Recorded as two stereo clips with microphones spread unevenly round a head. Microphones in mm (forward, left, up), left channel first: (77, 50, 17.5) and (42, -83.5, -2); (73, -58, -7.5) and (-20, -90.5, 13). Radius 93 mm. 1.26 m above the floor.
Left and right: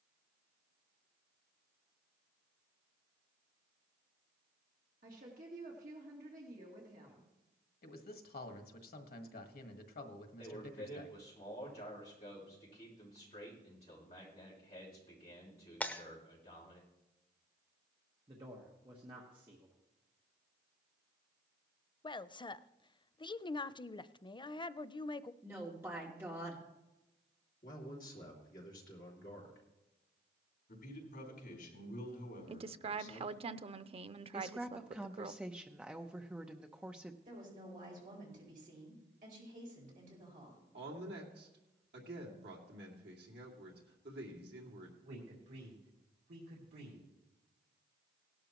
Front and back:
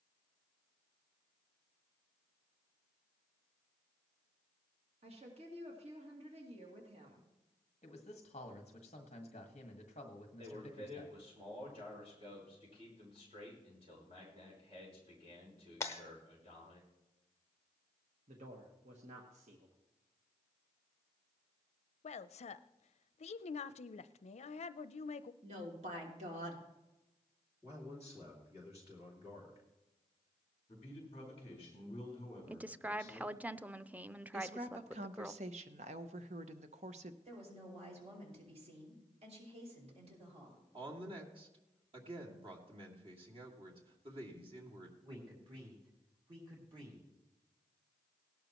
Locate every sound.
5.0 s a woman speaking: 150° right, 2.5 m
7.8 s a man speaking: 70° left, 1.6 m
10.4 s a man speaking: 135° left, 5.5 m
15.8 s breaking glass: 60° left, 0.9 m
18.3 s a man speaking: 170° right, 1.3 m
22.0 s a woman speaking: 15° left, 0.5 m
25.4 s a woman speaking: 175° left, 2.5 m
27.6 s a man speaking: 125° left, 2.5 m
30.7 s a man speaking: 80° left, 4.5 m
32.5 s a woman speaking: 80° right, 0.6 m
34.3 s a woman speaking: 170° left, 0.6 m
37.2 s a woman speaking: 155° right, 6.5 m
40.7 s a woman speaking: 135° right, 2.5 m
45.0 s a man speaking: 125° right, 2.5 m